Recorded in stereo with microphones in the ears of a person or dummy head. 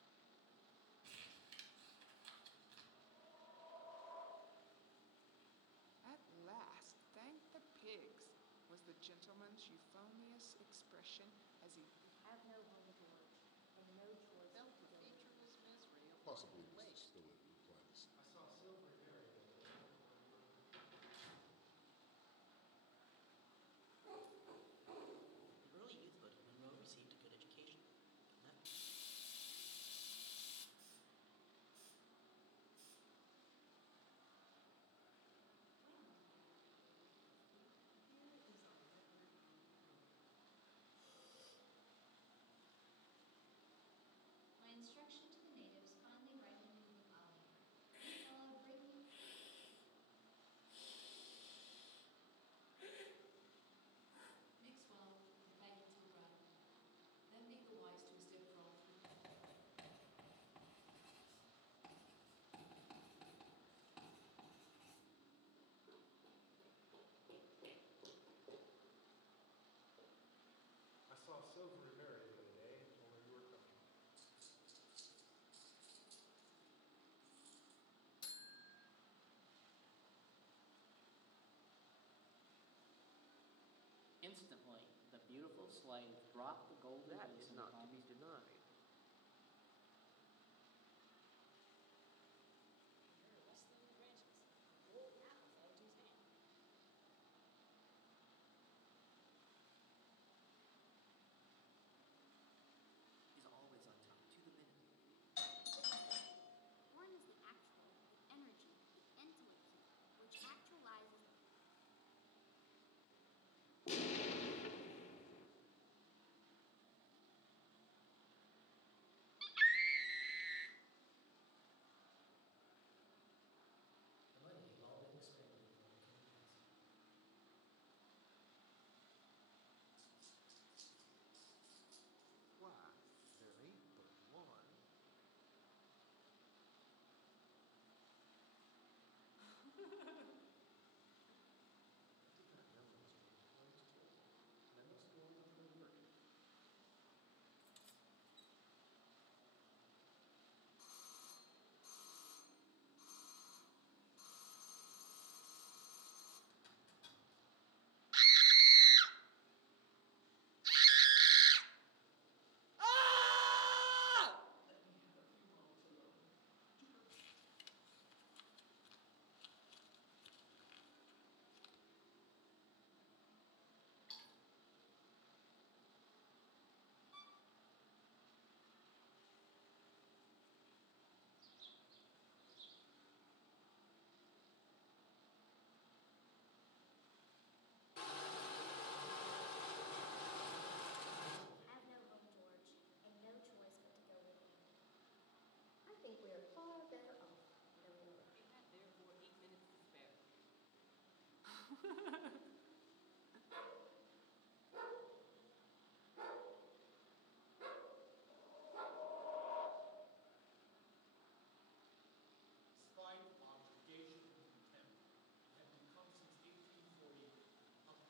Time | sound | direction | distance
1.0 | crumpling | 75° right (ahead or behind) | 2.5 m
3.0 | a whoosh | 5° left (ahead or behind) | 3.5 m
6.0 | a woman speaking | 65° right (ahead or behind) | 0.6 m
12.0 | a woman speaking | 75° right (ahead or behind) | 0.8 m
14.4 | a woman speaking | 60° right (ahead or behind) | 0.7 m
16.2 | a man speaking | 30° left (ahead or behind) | 0.7 m
18.2 | a man speaking | 30° left (ahead or behind) | 4.5 m
19.6 | a cupboard door | 65° right (ahead or behind) | 4.5 m
24.0 | a cat meowing | 50° right (ahead or behind) | 1.5 m
25.6 | a man speaking | 70° right (ahead or behind) | 1.1 m
28.6 | frying | 30° left (ahead or behind) | 1.1 m
30.8 | a hiss | 80° right | 5 m
35.8 | a woman speaking | 80° right | 3.5 m
38.1 | a woman speaking | 75° left (ahead or behind) | 1.7 m
41.0 | breathing | 40° left (ahead or behind) | 1.1 m
44.6 | a woman speaking | 55° right (ahead or behind) | 4 m
47.9 | a hiss | 65° left (ahead or behind) | 1.6 m
54.6 | a woman speaking | 75° right (ahead or behind) | 4 m
59.0 | writing | centre (ahead or behind) | 2.5 m
65.6 | running footsteps | 30° right (ahead or behind) | 2.5 m
71.1 | a man speaking | 40° left (ahead or behind) | 1.5 m
74.2 | a dropped coin | 50° right (ahead or behind) | 1.5 m
78.2 | a buzzer | 25° left (ahead or behind) | 2.5 m
84.2 | a man speaking | 10° right (ahead or behind) | 0.6 m
87.0 | a woman speaking | 15° right (ahead or behind) | 0.5 m
93.1 | a man speaking | 45° right (ahead or behind) | 1.5 m
103.3 | a man speaking | 60° right (ahead or behind) | 0.7 m
105.4 | a doorbell | 60° left (ahead or behind) | 0.7 m
106.9 | a woman speaking | 70° left (ahead or behind) | 0.7 m
110.3 | a guitar | 30° right (ahead or behind) | 1.0 m
113.9 | an explosion | 35° left (ahead or behind) | 0.7 m
119.4 | a scream | centre (ahead or behind) | 1.0 m
124.3 | a man speaking | 75° left (ahead or behind) | 2 m
130.0 | a dropped coin | 65° right (ahead or behind) | 5 m
132.6 | a man speaking | 60° right (ahead or behind) | 0.6 m
139.4 | laughter | 55° left (ahead or behind) | 1.0 m
142.3 | a man speaking | 70° right (ahead or behind) | 1.7 m
147.6 | keys jangling | 5° left (ahead or behind) | 0.9 m
150.8 | a doorbell | 75° left (ahead or behind) | 1.4 m
156.5 | a zipper | 60° left (ahead or behind) | 1.9 m
158.1 | a scream | 20° right (ahead or behind) | 0.6 m
164.7 | a man speaking | 45° left (ahead or behind) | 2.5 m
167.1 | crumpling | 70° left (ahead or behind) | 0.7 m
174.1 | a splash | 5° left (ahead or behind) | 5 m
177.1 | a violin | 15° right (ahead or behind) | 1.0 m
181.4 | a bird | 80° right | 2 m
188.0 | crushing | 50° left (ahead or behind) | 1.5 m
191.5 | a woman speaking | 70° left (ahead or behind) | 1.1 m
195.9 | a woman speaking | 20° left (ahead or behind) | 1.4 m
198.3 | a man speaking | 10° left (ahead or behind) | 1.1 m
201.4 | laughter | 60° right (ahead or behind) | 0.7 m
203.5 | a dog barking | 40° right (ahead or behind) | 1.9 m
208.3 | a whoosh | 35° left (ahead or behind) | 0.7 m
212.7 | a man speaking | 80° right | 3 m